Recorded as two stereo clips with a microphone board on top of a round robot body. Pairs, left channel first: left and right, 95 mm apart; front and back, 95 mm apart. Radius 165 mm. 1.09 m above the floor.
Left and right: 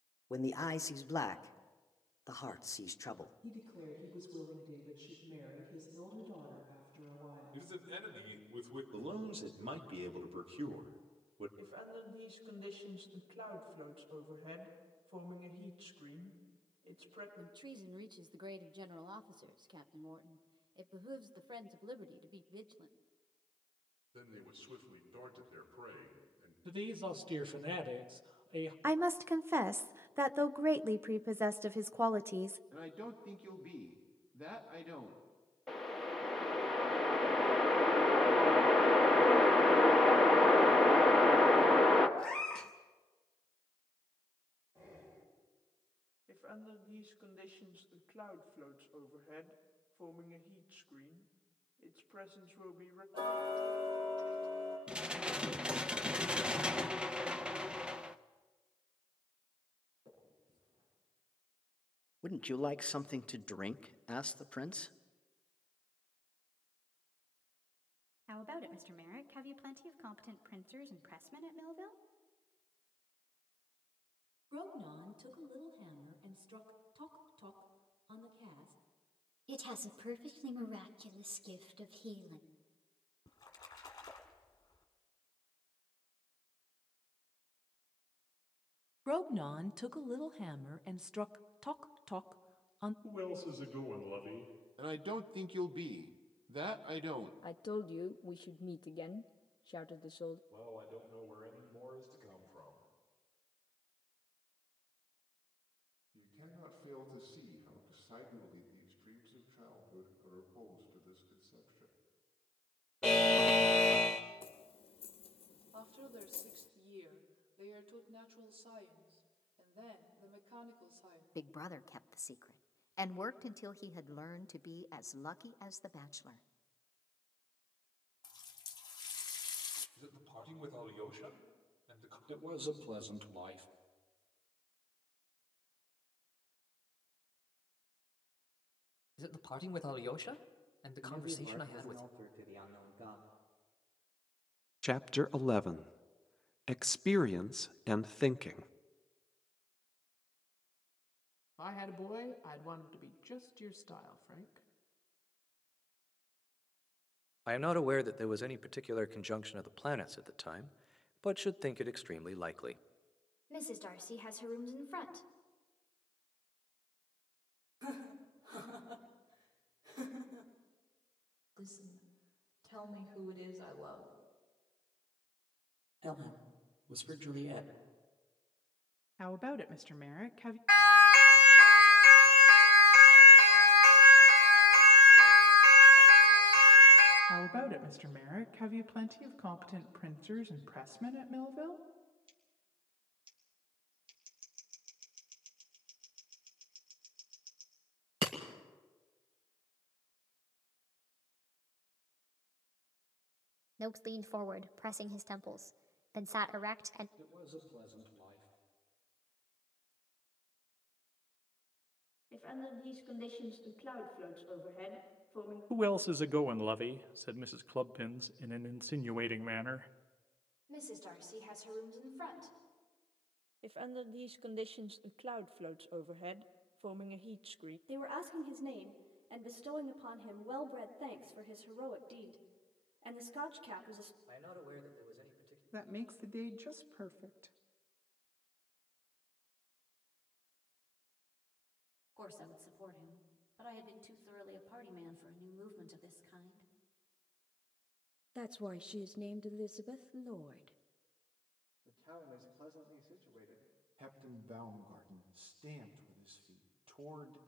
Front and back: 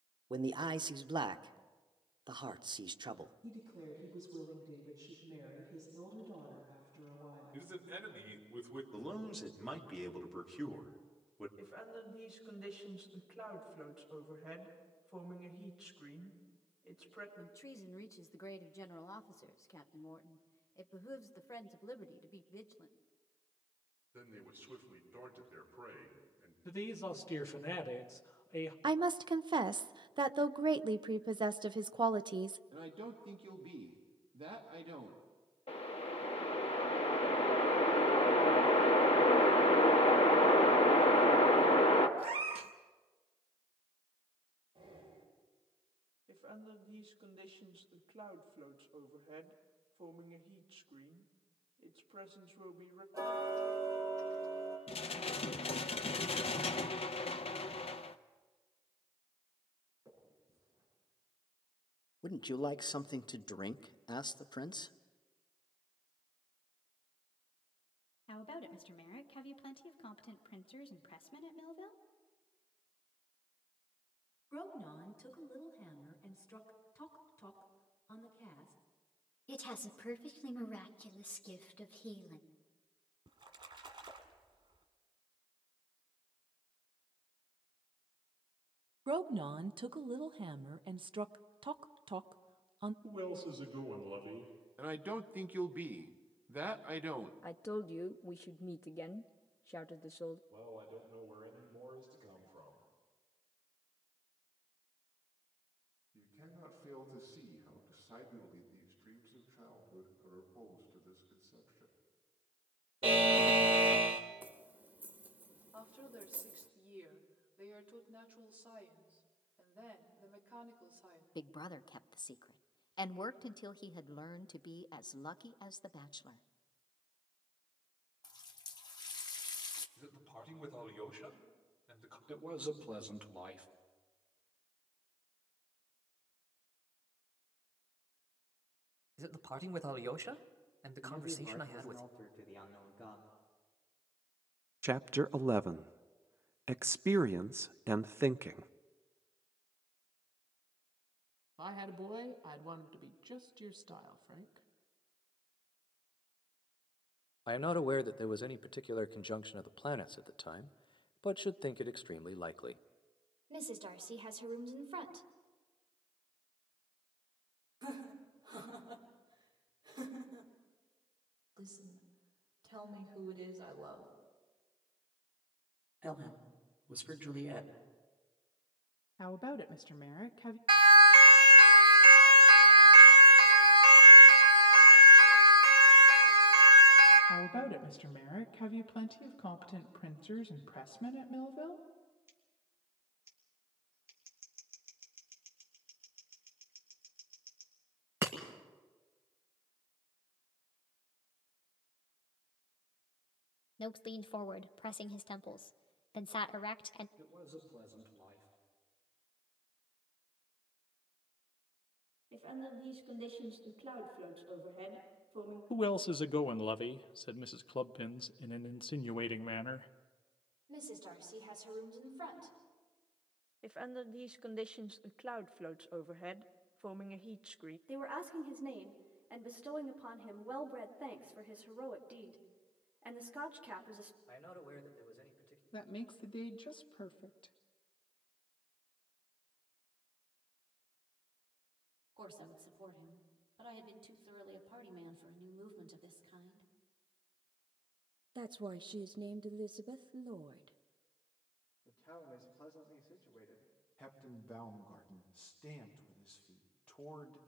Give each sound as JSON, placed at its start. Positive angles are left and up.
{"t": 0.3, "sound": "a man speaking", "azimuth_deg": 145, "distance_m": 1.0}
{"t": 3.4, "sound": "a woman speaking", "azimuth_deg": -130, "distance_m": 7.0}
{"t": 7.5, "sound": "a man speaking", "azimuth_deg": -110, "distance_m": 5.0}
{"t": 8.9, "sound": "a man speaking", "azimuth_deg": -90, "distance_m": 3.0}
{"t": 11.6, "sound": "a woman speaking", "azimuth_deg": -95, "distance_m": 7.0}
{"t": 17.4, "sound": "a woman speaking", "azimuth_deg": -55, "distance_m": 1.5}
{"t": 24.1, "sound": "a man speaking", "azimuth_deg": -110, "distance_m": 5.5}
{"t": 26.6, "sound": "a man speaking", "azimuth_deg": -60, "distance_m": 1.9}
{"t": 28.8, "sound": "a woman speaking", "azimuth_deg": -150, "distance_m": 0.8}
{"t": 32.7, "sound": "a man speaking", "azimuth_deg": -165, "distance_m": 1.9}
{"t": 35.7, "sound": "a whoosh", "azimuth_deg": 0, "distance_m": 1.5}
{"t": 42.2, "sound": "a cat meowing", "azimuth_deg": 175, "distance_m": 0.8}
{"t": 44.8, "sound": "breathing", "azimuth_deg": -155, "distance_m": 4.0}
{"t": 46.3, "sound": "a woman speaking", "azimuth_deg": -165, "distance_m": 2.0}
{"t": 53.1, "sound": "ticking", "azimuth_deg": -125, "distance_m": 7.5}
{"t": 54.9, "sound": "dishes clattering", "azimuth_deg": -10, "distance_m": 0.6}
{"t": 60.0, "sound": "a finger snap", "azimuth_deg": -125, "distance_m": 9.0}
{"t": 62.2, "sound": "a man speaking", "azimuth_deg": 15, "distance_m": 0.9}
{"t": 68.3, "sound": "a woman speaking", "azimuth_deg": -20, "distance_m": 1.3}
{"t": 74.5, "sound": "a woman speaking", "azimuth_deg": -65, "distance_m": 5.0}
{"t": 79.5, "sound": "a woman speaking", "azimuth_deg": -75, "distance_m": 2.5}
{"t": 83.3, "sound": "a splash", "azimuth_deg": 145, "distance_m": 1.5}
{"t": 89.1, "sound": "a woman speaking", "azimuth_deg": -175, "distance_m": 0.7}
{"t": 93.0, "sound": "a man speaking", "azimuth_deg": -155, "distance_m": 3.5}
{"t": 94.8, "sound": "a man speaking", "azimuth_deg": -110, "distance_m": 1.3}
{"t": 97.4, "sound": "a woman speaking", "azimuth_deg": 55, "distance_m": 0.6}
{"t": 100.5, "sound": "a man speaking", "azimuth_deg": -145, "distance_m": 3.5}
{"t": 106.1, "sound": "a man speaking", "azimuth_deg": -120, "distance_m": 9.5}
{"t": 113.0, "sound": "a buzzer", "azimuth_deg": 175, "distance_m": 0.8}
{"t": 114.4, "sound": "keys jangling", "azimuth_deg": 105, "distance_m": 0.8}
{"t": 115.7, "sound": "a woman speaking", "azimuth_deg": -105, "distance_m": 3.0}
{"t": 121.3, "sound": "a woman speaking", "azimuth_deg": 35, "distance_m": 0.7}
{"t": 128.2, "sound": "a running tap", "azimuth_deg": 45, "distance_m": 0.8}
{"t": 130.0, "sound": "a man speaking", "azimuth_deg": -95, "distance_m": 5.5}
{"t": 132.3, "sound": "a man speaking", "azimuth_deg": -105, "distance_m": 2.0}
{"t": 139.2, "sound": "a man speaking", "azimuth_deg": 125, "distance_m": 1.1}
{"t": 141.0, "sound": "a man speaking", "azimuth_deg": -80, "distance_m": 2.5}
{"t": 144.8, "sound": "a man speaking", "azimuth_deg": 170, "distance_m": 0.6}
{"t": 151.6, "sound": "a woman speaking", "azimuth_deg": 145, "distance_m": 1.5}
{"t": 157.5, "sound": "a man speaking", "azimuth_deg": 0, "distance_m": 0.6}
{"t": 163.5, "sound": "a woman speaking", "azimuth_deg": 165, "distance_m": 1.6}
{"t": 167.8, "sound": "laughter", "azimuth_deg": -140, "distance_m": 3.5}
{"t": 171.6, "sound": "a woman speaking", "azimuth_deg": -140, "distance_m": 3.5}
{"t": 176.0, "sound": "a woman speaking", "azimuth_deg": -105, "distance_m": 3.0}
{"t": 179.2, "sound": "a woman speaking", "azimuth_deg": 5, "distance_m": 0.8}
{"t": 180.7, "sound": "a siren", "azimuth_deg": -165, "distance_m": 5.0}
{"t": 187.3, "sound": "a woman speaking", "azimuth_deg": -25, "distance_m": 1.2}
{"t": 192.3, "sound": "scissors", "azimuth_deg": -120, "distance_m": 1.6}
{"t": 198.2, "sound": "breaking glass", "azimuth_deg": -115, "distance_m": 1.4}
{"t": 203.8, "sound": "a woman speaking", "azimuth_deg": -30, "distance_m": 0.5}
{"t": 207.2, "sound": "a man speaking", "azimuth_deg": -120, "distance_m": 3.0}
{"t": 212.3, "sound": "a woman speaking", "azimuth_deg": 170, "distance_m": 3.0}
{"t": 215.7, "sound": "a man speaking", "azimuth_deg": -20, "distance_m": 0.6}
{"t": 220.7, "sound": "a woman speaking", "azimuth_deg": -140, "distance_m": 5.0}
{"t": 223.6, "sound": "a woman speaking", "azimuth_deg": -100, "distance_m": 0.6}
{"t": 227.9, "sound": "a woman speaking", "azimuth_deg": -105, "distance_m": 2.5}
{"t": 234.3, "sound": "a man speaking", "azimuth_deg": -75, "distance_m": 3.5}
{"t": 235.7, "sound": "a woman speaking", "azimuth_deg": -25, "distance_m": 1.5}
{"t": 242.2, "sound": "a woman speaking", "azimuth_deg": -155, "distance_m": 3.0}
{"t": 248.3, "sound": "a woman speaking", "azimuth_deg": -170, "distance_m": 0.8}
{"t": 251.8, "sound": "a man speaking", "azimuth_deg": -55, "distance_m": 3.0}
{"t": 254.0, "sound": "a man speaking", "azimuth_deg": -80, "distance_m": 1.8}